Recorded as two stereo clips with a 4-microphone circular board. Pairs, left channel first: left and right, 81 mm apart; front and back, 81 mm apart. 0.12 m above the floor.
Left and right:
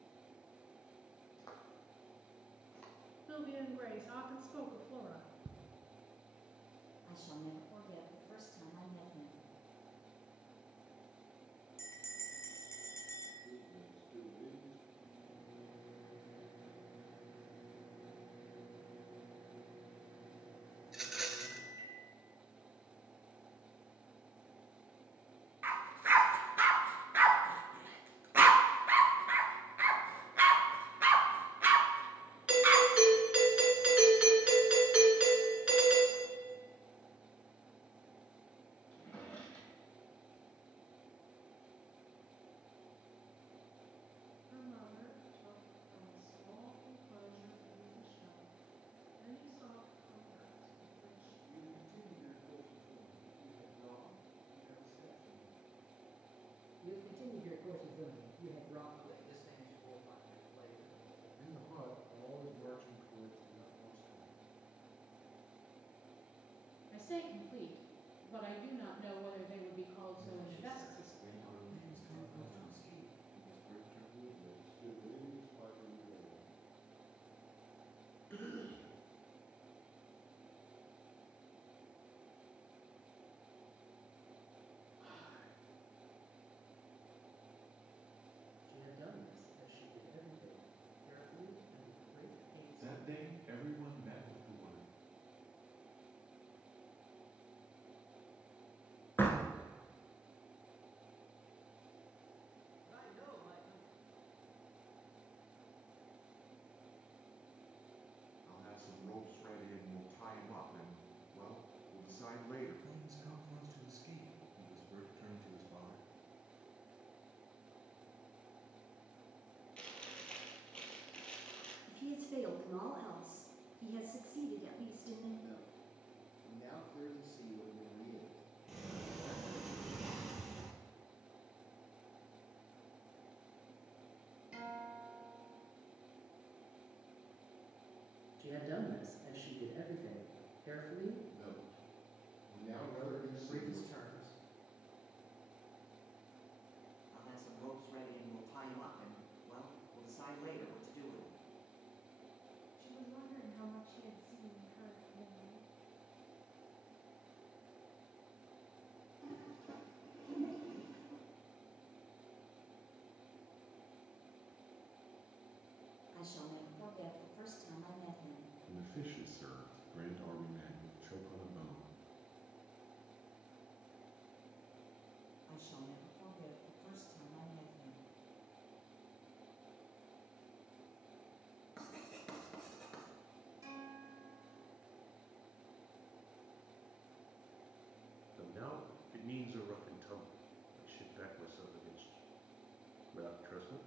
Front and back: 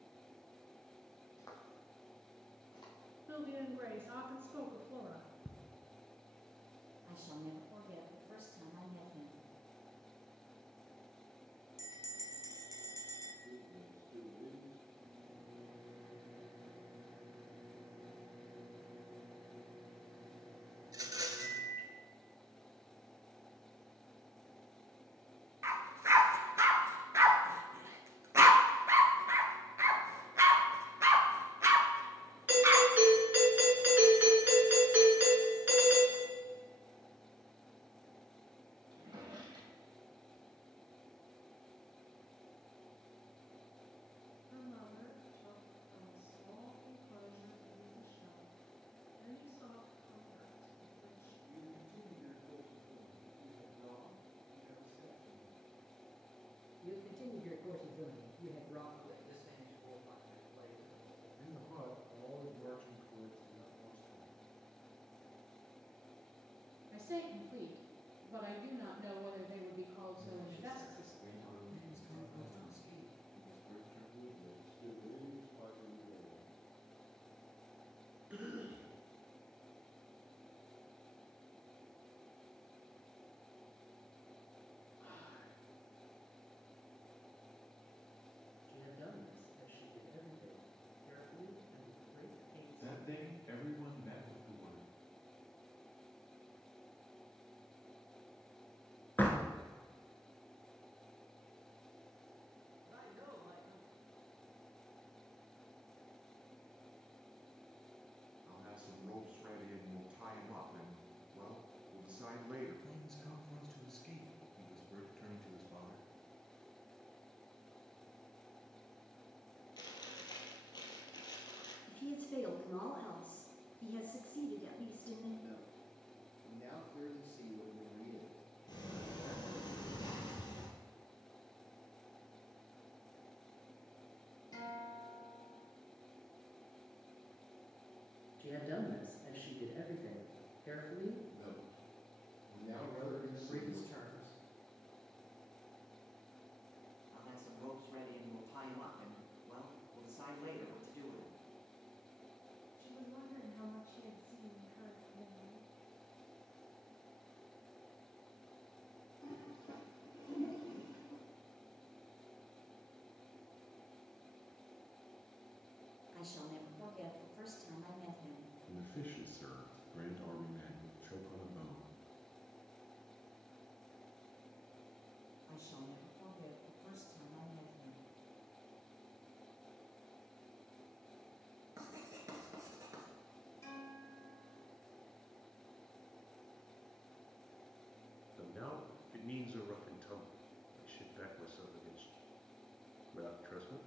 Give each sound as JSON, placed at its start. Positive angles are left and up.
{"t": 1.4, "sound": "footsteps", "azimuth_deg": 50, "distance_m": 2.0}
{"t": 3.3, "sound": "a woman speaking", "azimuth_deg": -155, "distance_m": 1.2}
{"t": 5.5, "sound": "ticking", "azimuth_deg": -100, "distance_m": 0.7}
{"t": 7.0, "sound": "a woman speaking", "azimuth_deg": 120, "distance_m": 2.5}
{"t": 11.8, "sound": "a bell", "azimuth_deg": 145, "distance_m": 0.8}
{"t": 13.4, "sound": "a man speaking", "azimuth_deg": 175, "distance_m": 2.0}
{"t": 14.9, "sound": "a microwave", "azimuth_deg": 120, "distance_m": 1.8}
{"t": 20.9, "sound": "a rattle", "azimuth_deg": -175, "distance_m": 0.6}
{"t": 25.6, "sound": "a dog barking", "azimuth_deg": -145, "distance_m": 0.7}
{"t": 32.5, "sound": "a doorbell", "azimuth_deg": -150, "distance_m": 1.7}
{"t": 38.9, "sound": "a drawer", "azimuth_deg": 155, "distance_m": 2.5}
{"t": 44.5, "sound": "a woman speaking", "azimuth_deg": -35, "distance_m": 1.4}
{"t": 51.5, "sound": "a man speaking", "azimuth_deg": -120, "distance_m": 2.5}
{"t": 56.8, "sound": "a man speaking", "azimuth_deg": -80, "distance_m": 1.3}
{"t": 58.9, "sound": "a man speaking", "azimuth_deg": 95, "distance_m": 2.5}
{"t": 61.4, "sound": "a man speaking", "azimuth_deg": 40, "distance_m": 1.5}
{"t": 66.9, "sound": "a woman speaking", "azimuth_deg": 135, "distance_m": 2.0}
{"t": 70.2, "sound": "a man speaking", "azimuth_deg": -30, "distance_m": 2.5}
{"t": 71.7, "sound": "a man speaking", "azimuth_deg": 30, "distance_m": 2.0}
{"t": 74.1, "sound": "a man speaking", "azimuth_deg": 5, "distance_m": 2.5}
{"t": 78.3, "sound": "a cough", "azimuth_deg": 125, "distance_m": 1.8}
{"t": 85.0, "sound": "whispering", "azimuth_deg": 0, "distance_m": 1.3}
{"t": 88.7, "sound": "a woman speaking", "azimuth_deg": -60, "distance_m": 2.0}
{"t": 92.8, "sound": "a man speaking", "azimuth_deg": -40, "distance_m": 2.5}
{"t": 99.2, "sound": "a door slam", "azimuth_deg": 50, "distance_m": 1.0}
{"t": 102.8, "sound": "a man speaking", "azimuth_deg": -160, "distance_m": 1.4}
{"t": 108.5, "sound": "a man speaking", "azimuth_deg": 125, "distance_m": 1.4}
{"t": 112.8, "sound": "a man speaking", "azimuth_deg": -85, "distance_m": 1.6}
{"t": 119.8, "sound": "chewing", "azimuth_deg": 15, "distance_m": 0.8}
{"t": 121.9, "sound": "a woman speaking", "azimuth_deg": -45, "distance_m": 1.3}
{"t": 125.4, "sound": "a man speaking", "azimuth_deg": 60, "distance_m": 2.0}
{"t": 128.7, "sound": "a sliding door", "azimuth_deg": -5, "distance_m": 1.2}
{"t": 134.5, "sound": "a guitar", "azimuth_deg": -15, "distance_m": 1.8}
{"t": 138.4, "sound": "a woman speaking", "azimuth_deg": -60, "distance_m": 2.0}
{"t": 141.3, "sound": "a man speaking", "azimuth_deg": 5, "distance_m": 3.0}
{"t": 142.8, "sound": "a man speaking", "azimuth_deg": 50, "distance_m": 2.0}
{"t": 147.1, "sound": "a man speaking", "azimuth_deg": 50, "distance_m": 2.5}
{"t": 152.8, "sound": "a woman speaking", "azimuth_deg": 40, "distance_m": 2.0}
{"t": 159.2, "sound": "a toilet flushing", "azimuth_deg": 5, "distance_m": 2.5}
{"t": 166.1, "sound": "a woman speaking", "azimuth_deg": 90, "distance_m": 1.9}
{"t": 168.7, "sound": "a man speaking", "azimuth_deg": -45, "distance_m": 1.2}
{"t": 175.4, "sound": "a woman speaking", "azimuth_deg": 35, "distance_m": 3.0}
{"t": 181.8, "sound": "writing", "azimuth_deg": 165, "distance_m": 1.7}
{"t": 183.6, "sound": "a guitar", "azimuth_deg": -50, "distance_m": 3.0}
{"t": 188.4, "sound": "a man speaking", "azimuth_deg": -60, "distance_m": 1.2}